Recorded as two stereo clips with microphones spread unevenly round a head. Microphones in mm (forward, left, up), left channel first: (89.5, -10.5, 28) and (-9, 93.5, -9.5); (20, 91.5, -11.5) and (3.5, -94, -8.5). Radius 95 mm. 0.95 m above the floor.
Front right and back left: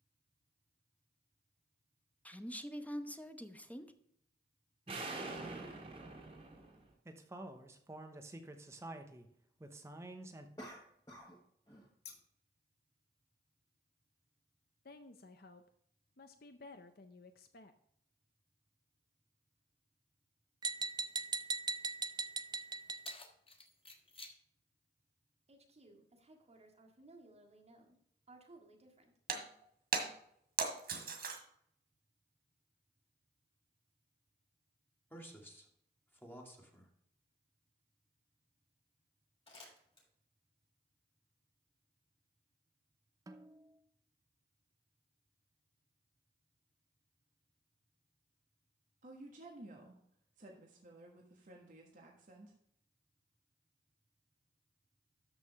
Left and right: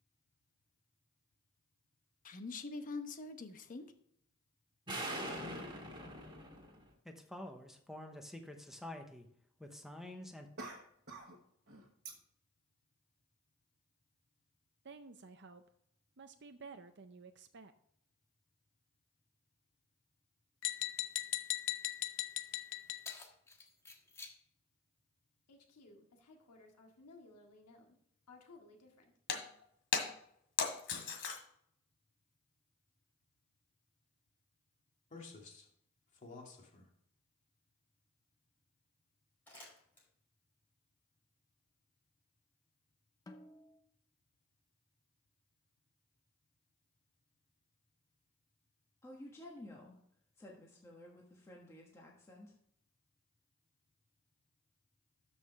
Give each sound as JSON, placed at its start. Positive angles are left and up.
{"t": 2.2, "sound": "a woman speaking", "azimuth_deg": 40, "distance_m": 1.0}
{"t": 4.9, "sound": "an explosion", "azimuth_deg": -165, "distance_m": 1.4}
{"t": 7.0, "sound": "a man speaking", "azimuth_deg": 175, "distance_m": 0.9}
{"t": 10.6, "sound": "a cough", "azimuth_deg": -120, "distance_m": 1.3}
{"t": 12.1, "sound": "scissors", "azimuth_deg": -60, "distance_m": 1.6}
{"t": 14.8, "sound": "a woman speaking", "azimuth_deg": -80, "distance_m": 0.5}
{"t": 20.6, "sound": "tapping", "azimuth_deg": 85, "distance_m": 0.6}
{"t": 23.1, "sound": "keys jangling", "azimuth_deg": 10, "distance_m": 1.4}
{"t": 25.5, "sound": "a woman speaking", "azimuth_deg": 90, "distance_m": 1.8}
{"t": 29.3, "sound": "breaking glass", "azimuth_deg": 110, "distance_m": 1.8}
{"t": 35.1, "sound": "a man speaking", "azimuth_deg": 35, "distance_m": 2.5}
{"t": 39.5, "sound": "crumpling", "azimuth_deg": 5, "distance_m": 5.5}
{"t": 43.3, "sound": "a snare drum", "azimuth_deg": 140, "distance_m": 0.7}
{"t": 49.0, "sound": "a woman speaking", "azimuth_deg": 160, "distance_m": 1.4}